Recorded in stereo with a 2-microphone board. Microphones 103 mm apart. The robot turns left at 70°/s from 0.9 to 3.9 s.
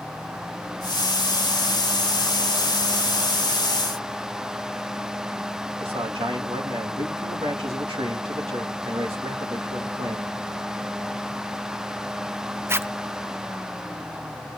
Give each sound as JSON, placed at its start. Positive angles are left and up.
{"t": 5.8, "sound": "a man speaking", "side_deg": -65, "distance_m": 2.5}
{"t": 12.7, "sound": "a zipper", "side_deg": -25, "distance_m": 0.6}